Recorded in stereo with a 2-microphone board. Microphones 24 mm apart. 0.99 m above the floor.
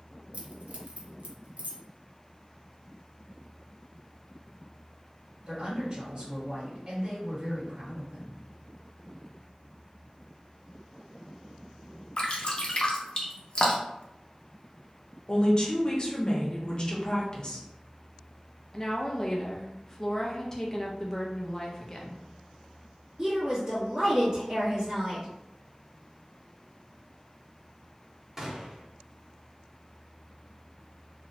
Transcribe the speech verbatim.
Their underjaws were white, and they were very proud of them. Only two weeks remained in which to practice. An hour later, Flora had taken up the burden of life again. Peter was delighted to air his hide.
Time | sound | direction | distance
0.3 | keys jangling | 65° right (ahead or behind) | 0.5 m
5.5 | a woman speaking | 40° right (ahead or behind) | 1.6 m
12.2 | dripping | 40° left (ahead or behind) | 0.6 m
15.3 | a woman speaking | 35° left (ahead or behind) | 0.7 m
18.7 | a woman speaking | 25° left (ahead or behind) | 0.6 m
23.2 | a woman speaking | 40° right (ahead or behind) | 1.1 m
28.4 | a gunshot | 20° right (ahead or behind) | 0.5 m